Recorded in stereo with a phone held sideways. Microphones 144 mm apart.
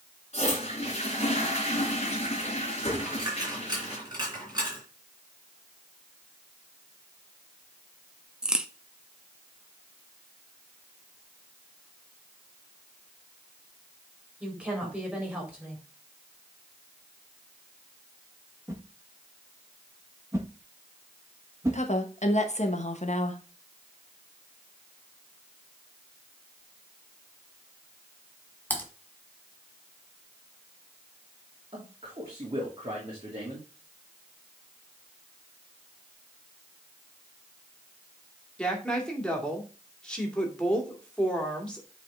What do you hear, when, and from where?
0.3 s a toilet flushing: 50° left (ahead or behind), 2 m
3.0 s a dropped coin: 30° right (ahead or behind), 3.5 m
8.4 s a crack: 5° right (ahead or behind), 0.9 m
14.4 s a woman speaking: 10° right (ahead or behind), 3.5 m
18.7 s a whoosh: 20° right (ahead or behind), 1.3 m
21.7 s a woman speaking: 50° left (ahead or behind), 1.2 m
28.7 s typing on a keyboard: 15° left (ahead or behind), 1.6 m
31.7 s a man speaking: 40° right (ahead or behind), 2.5 m
38.6 s a woman speaking: 5° left (ahead or behind), 2 m